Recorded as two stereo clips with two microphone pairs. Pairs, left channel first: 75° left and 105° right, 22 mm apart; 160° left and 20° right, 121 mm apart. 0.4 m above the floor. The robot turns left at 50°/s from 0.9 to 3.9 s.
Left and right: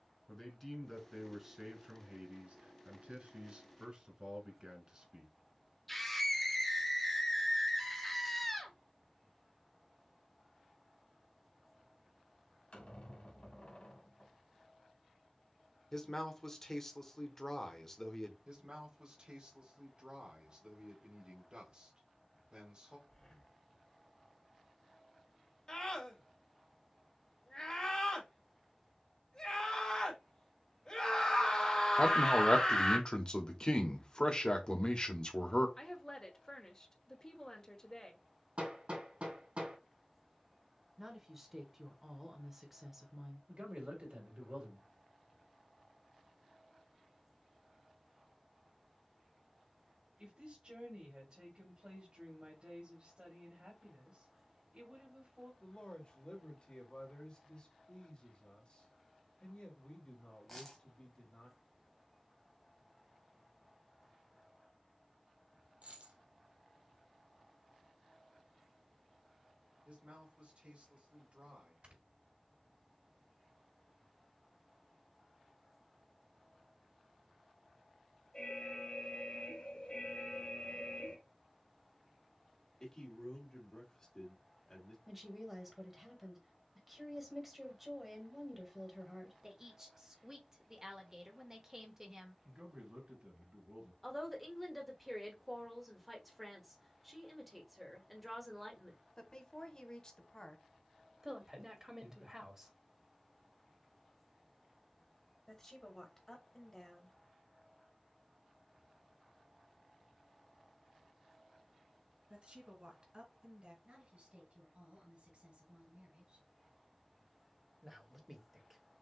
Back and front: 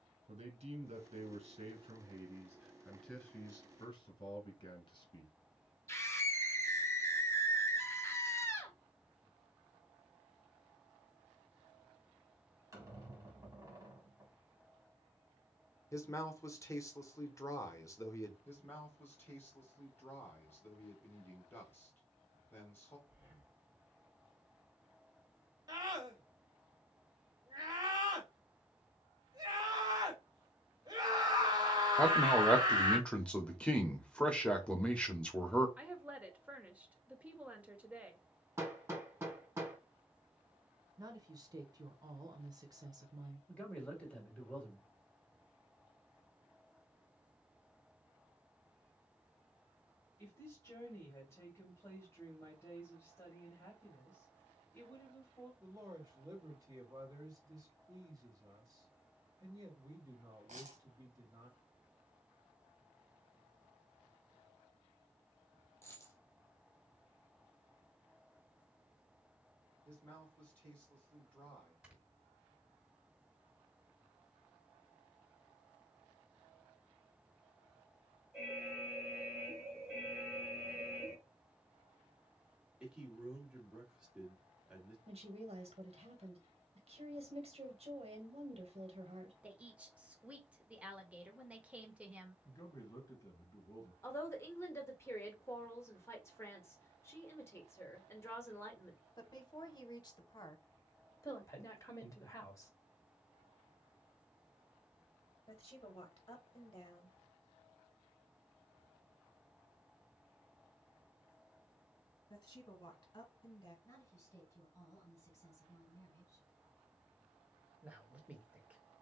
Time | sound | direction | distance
0.3 | a man speaking | 5° right | 1.7 m
5.9 | a scream | 145° left | 0.8 m
12.7 | a squeak | 40° left | 1.6 m
15.9 | a man speaking | 130° left | 0.9 m
18.4 | a man speaking | 130° right | 1.6 m
23.1 | breathing | 10° left | 1.4 m
25.7 | a scream | 25° left | 1.8 m
32.0 | a man speaking | 85° left | 0.9 m
35.8 | a woman speaking | 45° left | 0.9 m
38.6 | hammering | 90° right | 2.5 m
41.0 | a woman speaking | 45° right | 0.9 m
43.5 | a man speaking | 125° right | 2.5 m
50.2 | a woman speaking | 140° right | 2 m
55.6 | a man speaking | 30° left | 2 m
60.5 | a dropped coin | 15° right | 1.6 m
65.8 | a dropped coin | 135° right | 1.6 m
69.8 | a man speaking | 120° right | 3 m
71.8 | snoring | 100° right | 3.5 m
78.3 | an alarm | 60° left | 2.5 m
82.8 | a man speaking | 50° left | 1.4 m
85.1 | a woman speaking | 30° right | 1.6 m
89.4 | a woman speaking | 85° right | 1.1 m
92.5 | a man speaking | 140° right | 3 m
94.0 | a woman speaking | 170° left | 1.3 m
99.2 | a woman speaking | 120° left | 1.1 m
101.2 | a woman speaking | 160° right | 1.5 m
105.5 | a woman speaking | 135° left | 1.2 m
112.3 | a woman speaking | 150° right | 2 m
113.8 | a woman speaking | 140° right | 3.5 m
117.8 | a man speaking | 70° right | 1.2 m